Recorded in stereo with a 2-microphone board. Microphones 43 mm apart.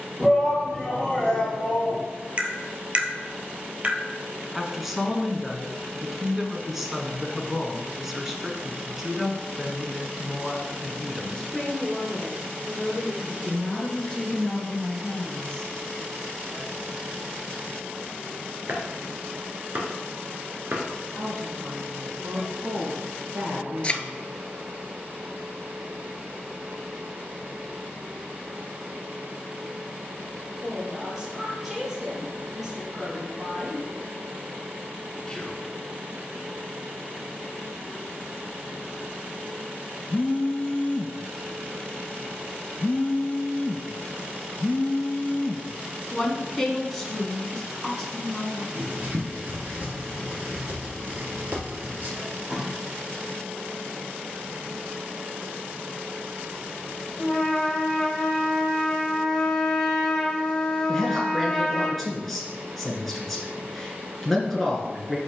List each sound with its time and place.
0.2 s a shout: 20° left (ahead or behind), 3 m; by 2.0 s 30° left (ahead or behind), 2.5 m
2.4 s tapping: 30° right (ahead or behind), 1.2 m
4.5 s a woman speaking: 5° right (ahead or behind), 1.2 m
11.3 s a woman speaking: 15° left (ahead or behind), 2.5 m
13.3 s a woman speaking: 15° left (ahead or behind), 3 m
18.7 s chopping: 55° right (ahead or behind), 1.8 m
21.1 s a woman speaking: 55° right (ahead or behind), 3 m
23.8 s a thud: 30° left (ahead or behind), 0.7 m
30.6 s a woman speaking: 10° right (ahead or behind), 4 m
35.3 s whispering: 20° left (ahead or behind), 1.5 m
40.1 s a phone buzzing: 50° left (ahead or behind), 1.0 m
46.1 s a woman speaking: 10° left (ahead or behind), 1.3 m
48.8 s writing: 35° right (ahead or behind), 3 m
52.2 s tape being pulled: 30° right (ahead or behind), 4.5 m
57.2 s a trumpet: 15° left (ahead or behind), 2.5 m
60.9 s a man speaking: 5° left (ahead or behind), 2.5 m